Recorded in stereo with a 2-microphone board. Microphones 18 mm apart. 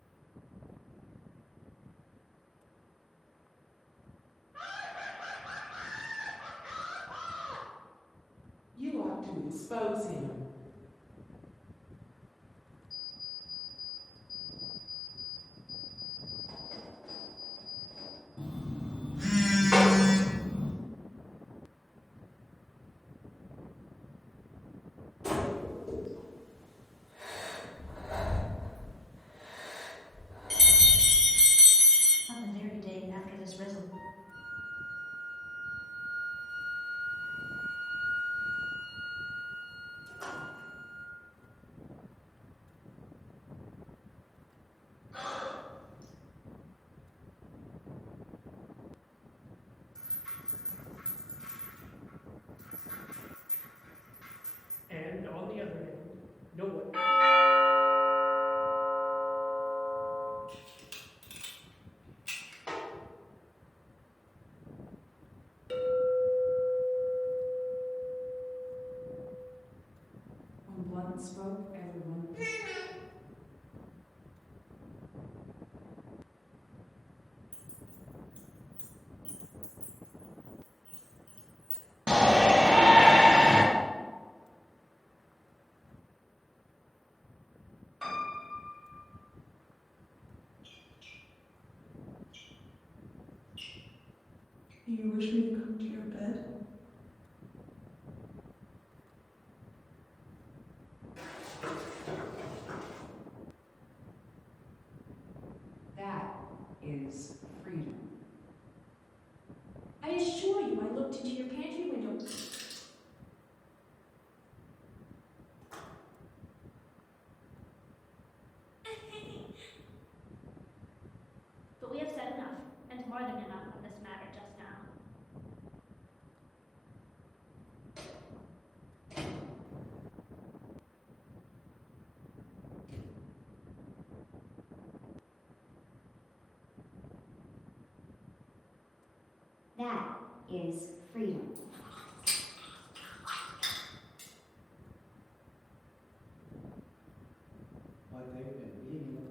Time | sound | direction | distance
4.5 | laughter | 65° right (ahead or behind) | 0.5 m
8.8 | a woman speaking | 20° left (ahead or behind) | 0.5 m
12.9 | an alarm clock | 50° right (ahead or behind) | 1.4 m
18.4 | a phone buzzing | 40° right (ahead or behind) | 0.6 m
19.7 | a snare drum | 65° right (ahead or behind) | 1.9 m
25.2 | breathing | 45° right (ahead or behind) | 1.8 m
30.5 | a bell | 25° right (ahead or behind) | 0.9 m
32.3 | a woman speaking | 55° left (ahead or behind) | 0.7 m
33.9 | a flute | 5° left (ahead or behind) | 0.9 m
40.1 | a splash | 5° right (ahead or behind) | 1.0 m
45.1 | breathing | 75° right (ahead or behind) | 0.6 m
50.0 | a rattle | 50° right (ahead or behind) | 1.3 m
54.9 | a man speaking | 60° left (ahead or behind) | 0.5 m
56.9 | a doorbell | 65° right (ahead or behind) | 1.6 m
60.5 | a camera shutter | 20° left (ahead or behind) | 0.8 m
62.7 | a snare drum | 75° right (ahead or behind) | 1.3 m
65.7 | a clink | 10° left (ahead or behind) | 0.6 m
70.7 | a woman speaking | 10° right (ahead or behind) | 0.9 m
72.3 | a child speaking | 30° right (ahead or behind) | 0.8 m
77.5 | keys jangling | 75° right (ahead or behind) | 0.7 m
82.1 | a shout | 70° right (ahead or behind) | 0.5 m
88.0 | a piano | 10° right (ahead or behind) | 1.1 m
90.6 | a squeak | 5° right (ahead or behind) | 0.9 m
94.9 | a woman speaking | 15° right (ahead or behind) | 1.2 m
101.2 | running footsteps | centre (ahead or behind) | 1.4 m
105.9 | a woman speaking | 35° right (ahead or behind) | 0.8 m
110.0 | a woman speaking | 35° right (ahead or behind) | 1.6 m
112.2 | crushing | 15° left (ahead or behind) | 1.0 m
115.6 | a splash | 10° right (ahead or behind) | 0.7 m
118.8 | a giggle | 10° left (ahead or behind) | 0.9 m
121.8 | a woman speaking | 45° right (ahead or behind) | 0.6 m
128.0 | a microwave | 30° right (ahead or behind) | 0.7 m
132.9 | a thud | 20° left (ahead or behind) | 0.9 m
139.8 | a woman speaking | 25° left (ahead or behind) | 0.7 m
141.6 | chewing | 30° right (ahead or behind) | 1.1 m
144.2 | a splash | 10° right (ahead or behind) | 1.6 m
148.1 | a man speaking | 15° left (ahead or behind) | 1.0 m